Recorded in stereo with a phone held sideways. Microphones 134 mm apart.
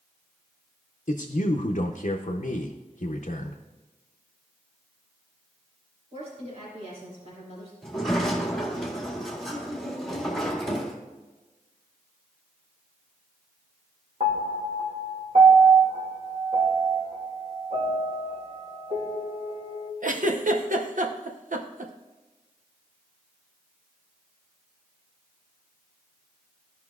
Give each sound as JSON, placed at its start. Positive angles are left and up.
{"t": 1.1, "sound": "a man speaking", "side_deg": 60, "distance_m": 0.6}
{"t": 6.1, "sound": "a woman speaking", "side_deg": -50, "distance_m": 3.5}
{"t": 7.8, "sound": "a sliding door", "side_deg": 5, "distance_m": 1.9}
{"t": 14.2, "sound": "a piano", "side_deg": -55, "distance_m": 1.3}
{"t": 20.0, "sound": "a giggle", "side_deg": -75, "distance_m": 0.8}